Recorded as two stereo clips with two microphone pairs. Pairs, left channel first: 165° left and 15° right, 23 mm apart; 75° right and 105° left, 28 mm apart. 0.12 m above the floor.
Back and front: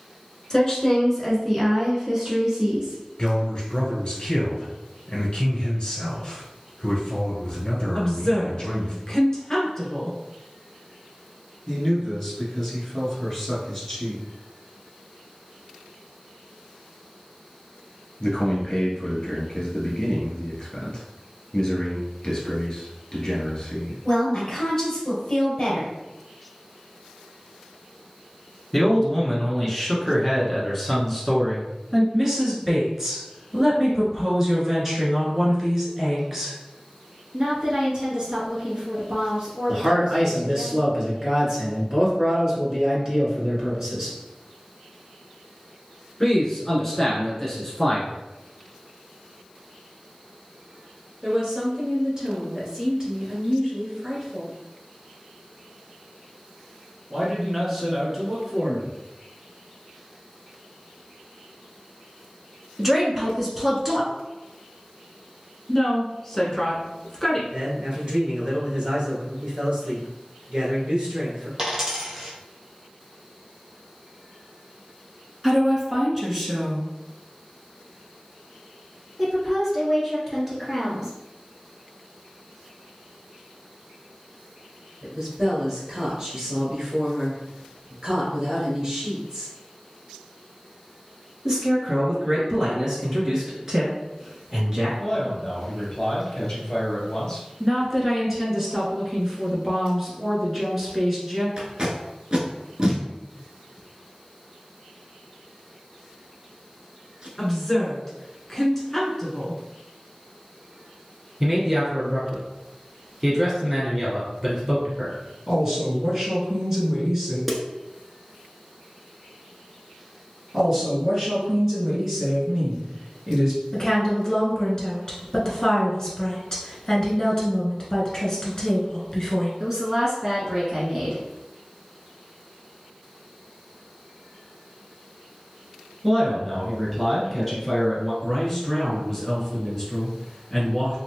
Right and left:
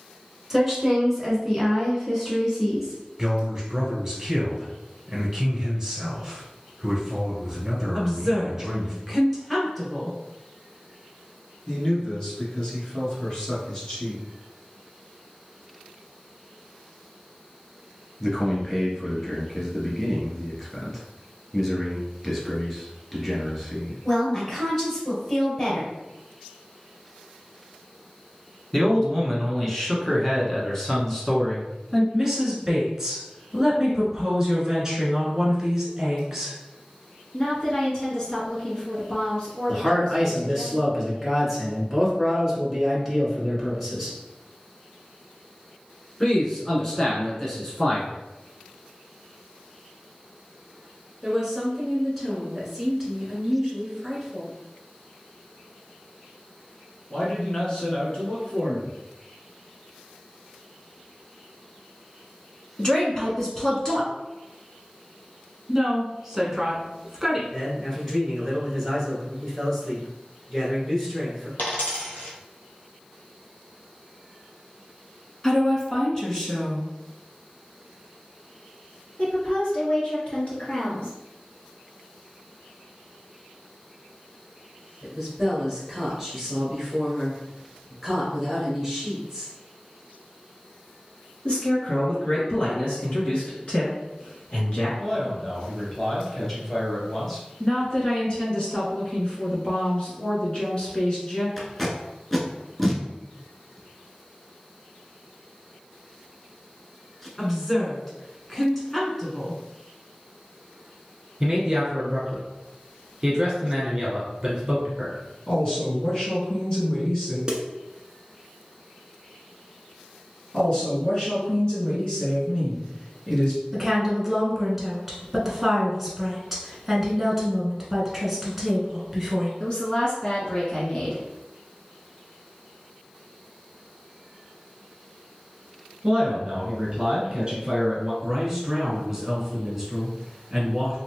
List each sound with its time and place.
0.5 s a woman speaking: 175° left, 1.2 m; by 2.9 s 15° left, 1.4 m
3.2 s a man speaking: straight behind, 1.2 m
8.0 s a woman speaking: 150° right, 1.3 m
11.7 s a man speaking: 105° right, 1.5 m
18.2 s a man speaking: 155° right, 1.6 m
24.1 s a woman speaking: 130° right, 2.0 m
28.7 s a man speaking: 125° right, 1.1 m
32.1 s a woman speaking: 45° left, 1.4 m
37.3 s a woman speaking: 35° right, 1.7 m
39.7 s a man speaking: straight ahead, 1.6 m
46.2 s a man speaking: 145° right, 1.3 m
51.2 s a woman speaking: 15° left, 1.7 m
57.1 s a man speaking: 85° right, 1.2 m
62.8 s a woman speaking: 85° right, 1.0 m
65.7 s a woman speaking: 155° left, 1.1 m
67.5 s a man speaking: straight ahead, 1.8 m
71.6 s a dropped coin: 85° right, 1.4 m
75.4 s a woman speaking: 60° right, 1.1 m
79.2 s a woman speaking: 90° right, 1.8 m
85.0 s a woman speaking: 15° left, 1.7 m
91.5 s a man speaking: 75° right, 1.9 m
95.0 s a man speaking: 145° right, 1.7 m
97.6 s a woman speaking: 80° right, 1.3 m
101.6 s tape being pulled: 10° left, 0.9 m
107.4 s a woman speaking: 140° right, 1.3 m
111.4 s a man speaking: 50° left, 1.6 m
115.5 s a woman speaking: 65° right, 1.7 m
117.5 s a snare drum: 75° left, 0.7 m
120.5 s a woman speaking: 80° right, 1.8 m
123.7 s a woman speaking: 175° right, 1.3 m
129.6 s a woman speaking: 60° right, 1.3 m
136.0 s a man speaking: 80° left, 1.7 m
138.2 s a man speaking: 165° left, 1.7 m